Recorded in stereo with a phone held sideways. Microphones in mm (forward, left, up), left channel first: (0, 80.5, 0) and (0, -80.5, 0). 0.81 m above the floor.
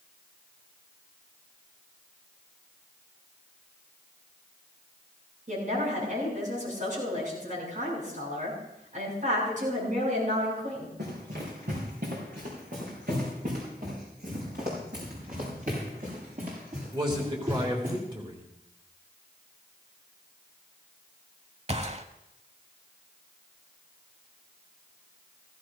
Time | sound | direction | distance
5.5 | a woman speaking | 50° right (ahead or behind) | 7.5 m
11.0 | running footsteps | 80° right | 5.5 m
16.9 | a man speaking | 30° right (ahead or behind) | 3 m
21.7 | a gunshot | 40° right (ahead or behind) | 0.8 m